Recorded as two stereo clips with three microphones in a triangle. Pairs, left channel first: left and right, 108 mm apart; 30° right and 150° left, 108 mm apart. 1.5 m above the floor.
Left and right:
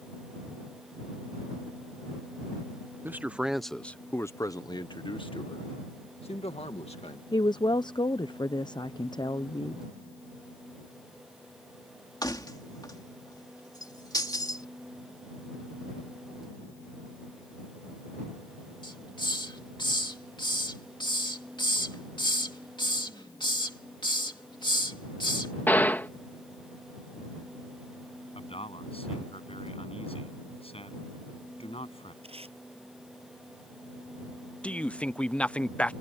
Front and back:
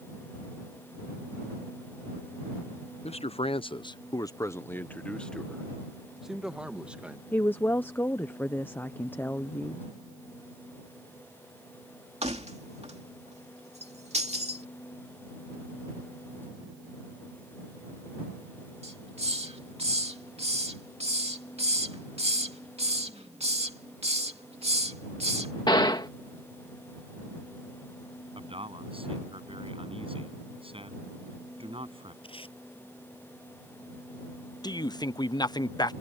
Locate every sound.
3.0 s a man speaking: 20° right; by 7.2 s 70° left
7.3 s a woman speaking: 40° left
12.2 s keys jangling: 140° left
18.8 s a hiss: 135° left
25.7 s a gunshot: 15° left
28.4 s a man speaking: 115° left
32.2 s tape being pulled: 65° right
34.6 s a man speaking: 10° left